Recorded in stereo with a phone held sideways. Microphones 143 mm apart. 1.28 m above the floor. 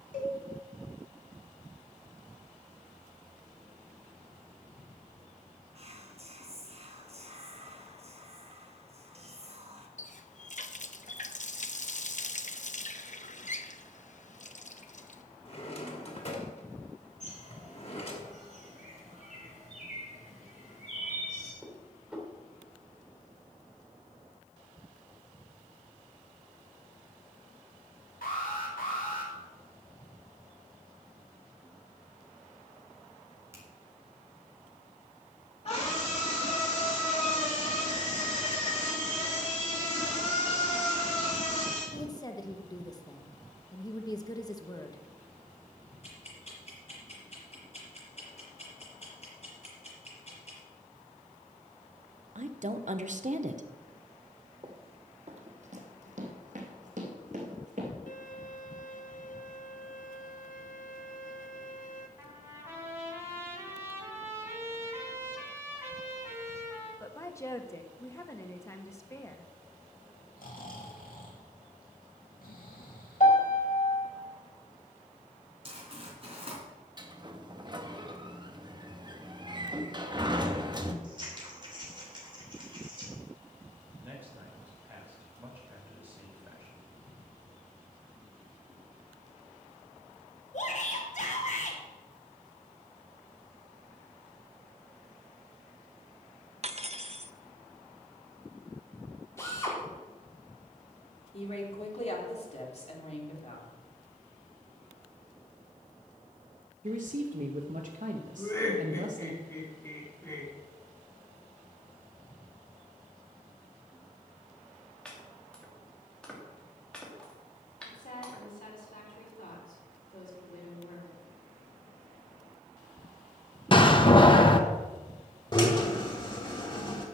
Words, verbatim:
As good as his word. I don't understand it. But by Jove, Dick, we haven't any time to spare. He ran quickly up the steps and rang the bell. He received me with much kindness, and thus sad and unsatisfactory thoughts, those who live in the world.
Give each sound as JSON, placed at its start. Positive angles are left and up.
{"t": 0.1, "sound": "a cowbell", "side_deg": 65, "distance_m": 3.0}
{"t": 5.8, "sound": "whispering", "side_deg": -45, "distance_m": 1.8}
{"t": 10.0, "sound": "a running tap", "side_deg": 60, "distance_m": 0.7}
{"t": 15.4, "sound": "a drawer", "side_deg": 45, "distance_m": 2.5}
{"t": 17.2, "sound": "a bird", "side_deg": 60, "distance_m": 4.5}
{"t": 21.6, "sound": "dishes clattering", "side_deg": -5, "distance_m": 2.5}
{"t": 28.2, "sound": "an alarm", "side_deg": 80, "distance_m": 3.5}
{"t": 33.5, "sound": "a finger snap", "side_deg": -20, "distance_m": 4.0}
{"t": 35.6, "sound": "a scream", "side_deg": 45, "distance_m": 2.0}
{"t": 41.9, "sound": "a woman speaking", "side_deg": 25, "distance_m": 1.1}
{"t": 46.0, "sound": "ticking", "side_deg": 50, "distance_m": 5.5}
{"t": 52.4, "sound": "a woman speaking", "side_deg": -55, "distance_m": 0.9}
{"t": 54.6, "sound": "running footsteps", "side_deg": -40, "distance_m": 1.8}
{"t": 58.1, "sound": "a violin", "side_deg": 65, "distance_m": 1.0}
{"t": 62.2, "sound": "a trumpet", "side_deg": -15, "distance_m": 3.0}
{"t": 67.0, "sound": "a woman speaking", "side_deg": 20, "distance_m": 1.2}
{"t": 70.4, "sound": "snoring", "side_deg": 80, "distance_m": 2.5}
{"t": 73.2, "sound": "a piano", "side_deg": 55, "distance_m": 4.5}
{"t": 75.7, "sound": "crumpling", "side_deg": -40, "distance_m": 4.0}
{"t": 77.0, "sound": "a sliding door", "side_deg": -30, "distance_m": 1.1}
{"t": 81.0, "sound": "scissors", "side_deg": -35, "distance_m": 3.5}
{"t": 84.0, "sound": "a man speaking", "side_deg": -15, "distance_m": 5.0}
{"t": 90.5, "sound": "a shout", "side_deg": 60, "distance_m": 1.3}
{"t": 96.6, "sound": "cutlery clinking", "side_deg": -50, "distance_m": 0.6}
{"t": 99.4, "sound": "a drill", "side_deg": 20, "distance_m": 4.5}
{"t": 101.3, "sound": "a woman speaking", "side_deg": 50, "distance_m": 3.5}
{"t": 106.8, "sound": "a man speaking", "side_deg": -65, "distance_m": 1.1}
{"t": 108.4, "sound": "laughter", "side_deg": 20, "distance_m": 3.5}
{"t": 115.0, "sound": "chopping", "side_deg": 5, "distance_m": 3.0}
{"t": 117.8, "sound": "a woman speaking", "side_deg": 70, "distance_m": 4.5}
{"t": 123.7, "sound": "a door slam", "side_deg": 35, "distance_m": 0.9}
{"t": 125.5, "sound": "a drill", "side_deg": 35, "distance_m": 2.5}